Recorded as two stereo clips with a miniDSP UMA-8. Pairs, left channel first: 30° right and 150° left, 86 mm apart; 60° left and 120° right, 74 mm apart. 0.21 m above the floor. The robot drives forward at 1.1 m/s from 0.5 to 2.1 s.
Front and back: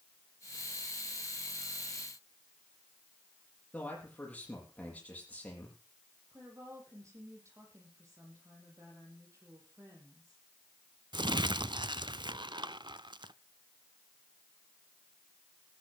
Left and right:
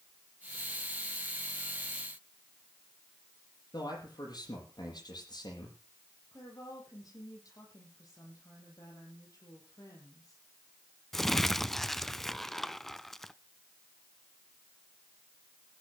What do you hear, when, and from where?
3.7 s a man speaking: 45° left, 6.5 m
6.3 s a woman speaking: 95° left, 8.5 m
11.1 s crumpling: 145° left, 0.5 m